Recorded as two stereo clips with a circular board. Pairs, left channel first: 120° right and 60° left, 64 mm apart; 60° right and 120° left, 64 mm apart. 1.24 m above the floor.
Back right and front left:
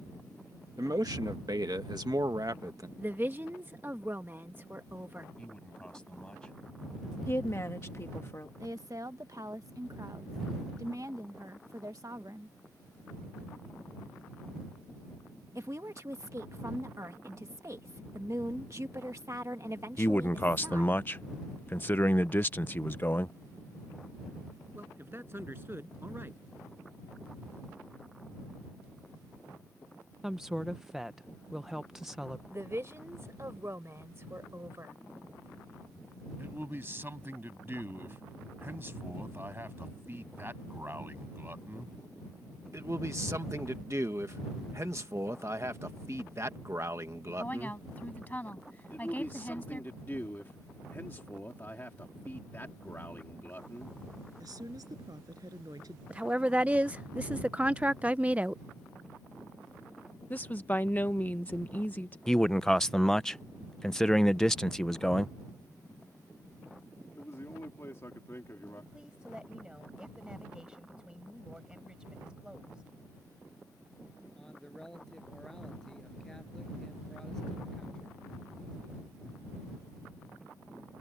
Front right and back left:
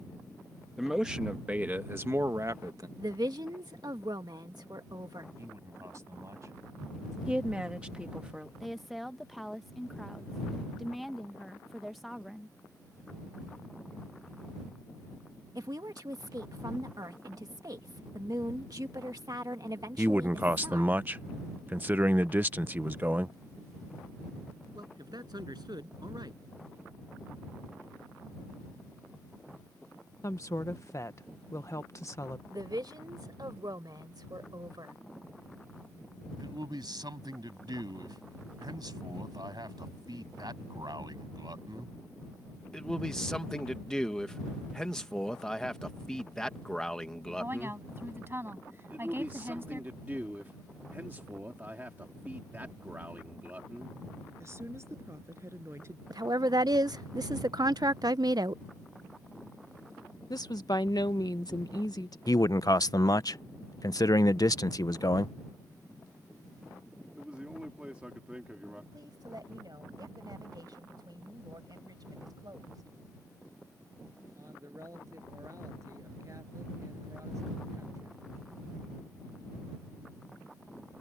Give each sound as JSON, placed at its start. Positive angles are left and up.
{"t": 0.8, "sound": "a man speaking", "azimuth_deg": 35}
{"t": 3.0, "sound": "a woman speaking", "azimuth_deg": 115}
{"t": 5.4, "sound": "a man speaking", "azimuth_deg": 160}
{"t": 7.3, "sound": "a woman speaking", "azimuth_deg": -165}
{"t": 8.6, "sound": "a woman speaking", "azimuth_deg": 30}
{"t": 15.6, "sound": "a woman speaking", "azimuth_deg": 95}
{"t": 20.0, "sound": "a man speaking", "azimuth_deg": 180}
{"t": 24.7, "sound": "a man speaking", "azimuth_deg": 115}
{"t": 30.2, "sound": "a woman speaking", "azimuth_deg": -25}
{"t": 32.5, "sound": "a woman speaking", "azimuth_deg": 105}
{"t": 36.4, "sound": "a man speaking", "azimuth_deg": 115}
{"t": 42.7, "sound": "a man speaking", "azimuth_deg": 20}
{"t": 47.4, "sound": "a woman speaking", "azimuth_deg": 175}
{"t": 48.9, "sound": "a man speaking", "azimuth_deg": 180}
{"t": 54.4, "sound": "a woman speaking", "azimuth_deg": 70}
{"t": 56.1, "sound": "a woman speaking", "azimuth_deg": 130}
{"t": 60.3, "sound": "a woman speaking", "azimuth_deg": -55}
{"t": 62.3, "sound": "a man speaking", "azimuth_deg": -40}
{"t": 67.2, "sound": "a man speaking", "azimuth_deg": -170}
{"t": 68.9, "sound": "a woman speaking", "azimuth_deg": 140}
{"t": 74.4, "sound": "a man speaking", "azimuth_deg": 160}